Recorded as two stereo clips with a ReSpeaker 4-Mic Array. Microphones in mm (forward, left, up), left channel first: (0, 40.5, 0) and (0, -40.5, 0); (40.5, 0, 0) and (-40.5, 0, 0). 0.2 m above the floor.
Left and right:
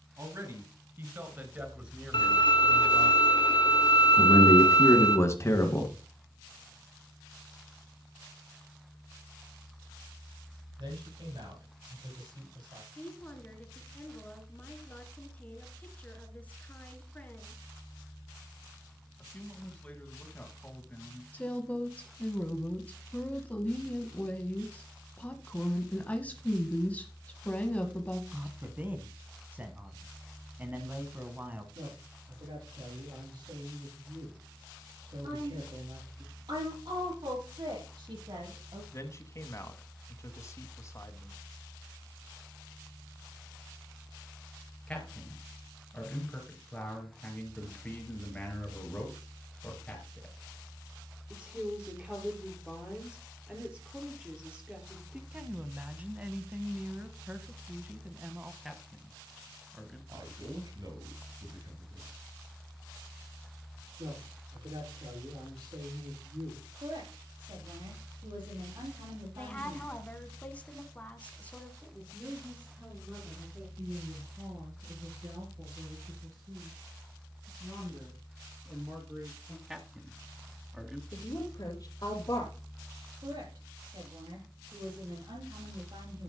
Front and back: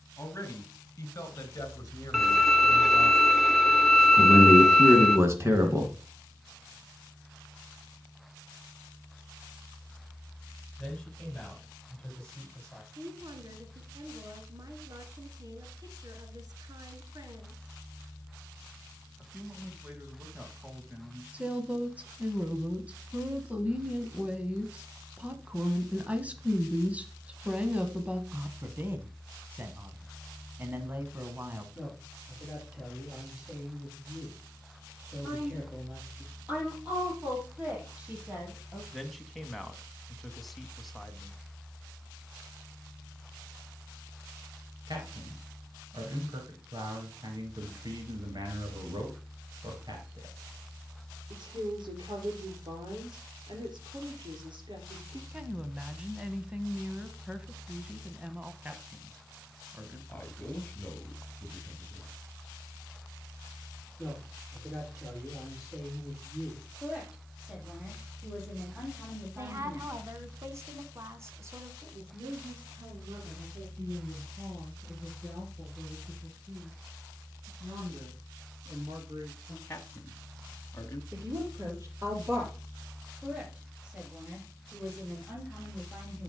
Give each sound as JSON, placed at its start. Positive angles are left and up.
{"t": 0.2, "sound": "a man speaking", "azimuth_deg": -55, "distance_m": 2.5}
{"t": 2.1, "sound": "a violin", "azimuth_deg": 95, "distance_m": 1.0}
{"t": 4.2, "sound": "a man speaking", "azimuth_deg": 135, "distance_m": 2.5}
{"t": 10.8, "sound": "a man speaking", "azimuth_deg": -80, "distance_m": 7.0}
{"t": 12.9, "sound": "a woman speaking", "azimuth_deg": 160, "distance_m": 1.9}
{"t": 19.2, "sound": "a man speaking", "azimuth_deg": 135, "distance_m": 1.6}
{"t": 21.3, "sound": "a woman speaking", "azimuth_deg": 135, "distance_m": 1.1}
{"t": 28.3, "sound": "a man speaking", "azimuth_deg": -140, "distance_m": 1.2}
{"t": 31.8, "sound": "a man speaking", "azimuth_deg": -100, "distance_m": 5.0}
{"t": 35.2, "sound": "a woman speaking", "azimuth_deg": -110, "distance_m": 7.0}
{"t": 38.9, "sound": "a man speaking", "azimuth_deg": 90, "distance_m": 1.2}
{"t": 44.9, "sound": "a man speaking", "azimuth_deg": 165, "distance_m": 4.0}
{"t": 51.3, "sound": "a woman speaking", "azimuth_deg": -170, "distance_m": 3.5}
{"t": 55.3, "sound": "a woman speaking", "azimuth_deg": -125, "distance_m": 1.0}
{"t": 58.6, "sound": "a man speaking", "azimuth_deg": -170, "distance_m": 1.1}
{"t": 60.1, "sound": "a man speaking", "azimuth_deg": -70, "distance_m": 4.0}
{"t": 64.0, "sound": "a man speaking", "azimuth_deg": -90, "distance_m": 7.0}
{"t": 66.8, "sound": "a woman speaking", "azimuth_deg": -100, "distance_m": 6.0}
{"t": 69.4, "sound": "a woman speaking", "azimuth_deg": 155, "distance_m": 1.4}
{"t": 71.8, "sound": "a woman speaking", "azimuth_deg": -155, "distance_m": 2.5}
{"t": 73.8, "sound": "a woman speaking", "azimuth_deg": -125, "distance_m": 3.5}
{"t": 77.6, "sound": "a man speaking", "azimuth_deg": -150, "distance_m": 3.5}
{"t": 79.7, "sound": "a man speaking", "azimuth_deg": -20, "distance_m": 1.1}
{"t": 81.1, "sound": "a woman speaking", "azimuth_deg": 135, "distance_m": 4.0}
{"t": 83.2, "sound": "a woman speaking", "azimuth_deg": -100, "distance_m": 5.5}